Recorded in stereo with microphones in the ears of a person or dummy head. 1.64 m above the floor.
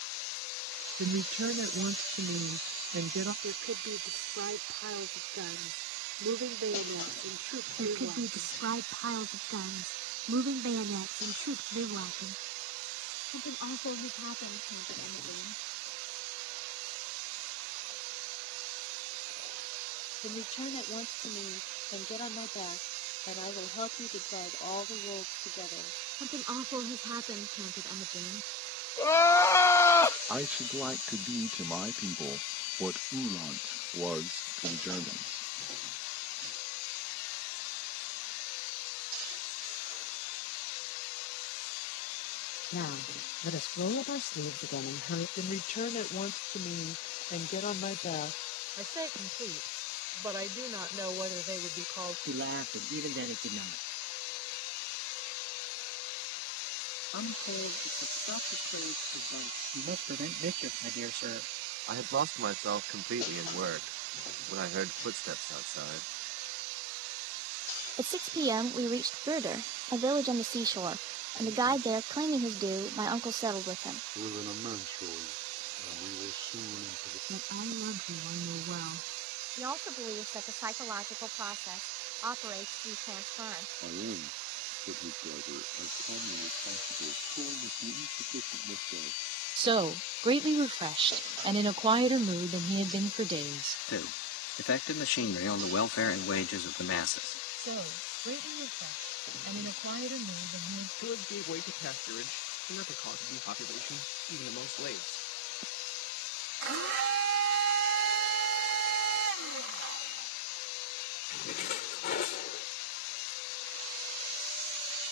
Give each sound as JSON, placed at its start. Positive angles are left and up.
{"t": 1.0, "sound": "a woman speaking", "side_deg": -75}
{"t": 3.4, "sound": "a woman speaking", "side_deg": -80}
{"t": 7.8, "sound": "a woman speaking", "side_deg": -75}
{"t": 13.3, "sound": "a woman speaking", "side_deg": 80}
{"t": 20.2, "sound": "a woman speaking", "side_deg": 35}
{"t": 26.2, "sound": "a woman speaking", "side_deg": -20}
{"t": 29.0, "sound": "crying", "side_deg": 20}
{"t": 30.3, "sound": "a man speaking", "side_deg": -5}
{"t": 42.7, "sound": "a woman speaking", "side_deg": 70}
{"t": 45.4, "sound": "a woman speaking", "side_deg": 40}
{"t": 48.8, "sound": "a woman speaking", "side_deg": -15}
{"t": 52.3, "sound": "a man speaking", "side_deg": -65}
{"t": 57.1, "sound": "a woman speaking", "side_deg": 75}
{"t": 59.7, "sound": "a man speaking", "side_deg": -50}
{"t": 61.9, "sound": "a man speaking", "side_deg": -65}
{"t": 68.0, "sound": "a woman speaking", "side_deg": -20}
{"t": 74.2, "sound": "a man speaking", "side_deg": -25}
{"t": 77.3, "sound": "a woman speaking", "side_deg": -55}
{"t": 79.6, "sound": "a woman speaking", "side_deg": -15}
{"t": 83.8, "sound": "a man speaking", "side_deg": -45}
{"t": 89.6, "sound": "a woman speaking", "side_deg": -30}
{"t": 93.9, "sound": "a man speaking", "side_deg": 85}
{"t": 97.6, "sound": "a woman speaking", "side_deg": -60}
{"t": 101.0, "sound": "a man speaking", "side_deg": 65}
{"t": 106.6, "sound": "a blender", "side_deg": -65}
{"t": 111.3, "sound": "a splash", "side_deg": 55}